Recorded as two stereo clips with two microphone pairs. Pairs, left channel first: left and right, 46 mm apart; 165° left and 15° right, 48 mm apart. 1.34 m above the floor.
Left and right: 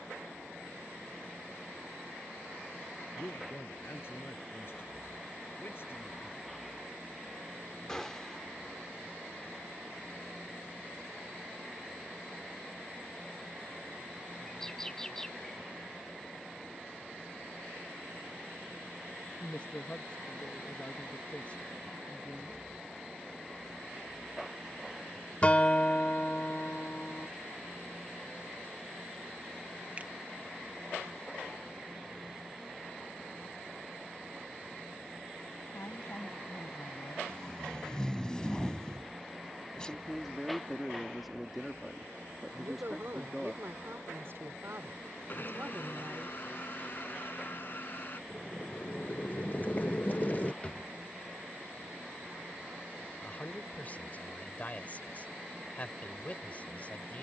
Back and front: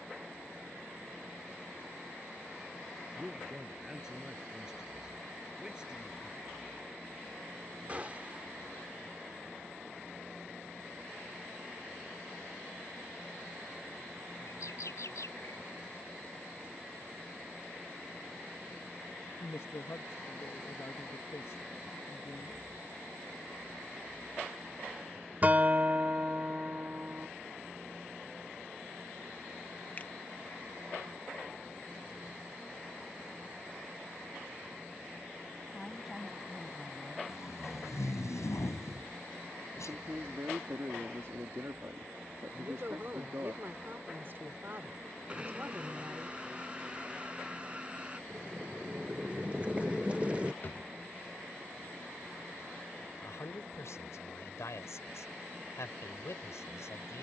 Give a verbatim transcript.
You don't answer my question. Which do you have? Mister Hutch regarding the fish. She plays very bitter roles in a dinner party, but his respect would go up. Give my compliments to your father. It's lovely, Mary. A hundred persons in my diocese have been witnesses of the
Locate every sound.
3.2 s a man speaking: 60° left; by 6.5 s 55° left
7.9 s a gunshot: 20° left
14.4 s a bird: 170° left
19.4 s a woman speaking: 145° left
25.4 s a guitar: 35° left
30.0 s a finger snap: 145° right
35.7 s a woman speaking: 70° left
37.3 s tape being pulled: 165° left
39.8 s a man speaking: straight ahead
42.5 s a woman speaking: 60° right
45.3 s a blender: 50° left
48.3 s boiling: 45° left
50.6 s a drawer: 135° left
53.2 s a man speaking: 145° left